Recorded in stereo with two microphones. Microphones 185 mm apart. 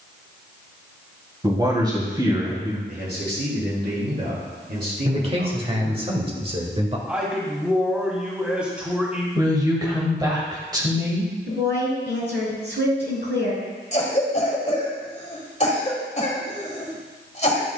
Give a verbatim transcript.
The waters of fear had been. They had succeeded in digging up and stealing. The cases had substances in. I could roar you as 'twere in. Will you come back to me? The boy answered swift and clear.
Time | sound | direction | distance
1.4 | a man speaking | 20° right (ahead or behind) | 2.5 m
2.9 | a man speaking | 60° right (ahead or behind) | 3.5 m
5.0 | a man speaking | 30° right (ahead or behind) | 1.4 m
7.1 | a man speaking | 5° right (ahead or behind) | 1.9 m
9.3 | a woman speaking | 20° right (ahead or behind) | 1.9 m
11.5 | a woman speaking | 65° right (ahead or behind) | 4 m
13.9 | a cough | 35° left (ahead or behind) | 1.9 m